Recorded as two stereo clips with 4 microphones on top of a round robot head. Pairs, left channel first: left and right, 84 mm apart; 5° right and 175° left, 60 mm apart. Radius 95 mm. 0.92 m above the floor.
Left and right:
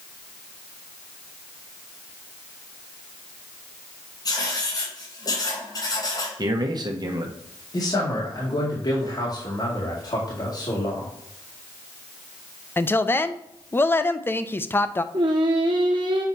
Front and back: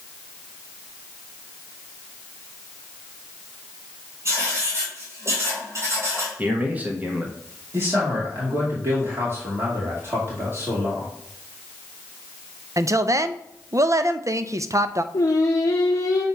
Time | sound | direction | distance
4.2 | writing | 130° left | 3 m
6.4 | a man speaking | 120° right | 1.2 m
7.7 | a man speaking | 130° left | 2.5 m
12.8 | a woman speaking | 150° left | 0.7 m
15.1 | singing | 55° right | 0.9 m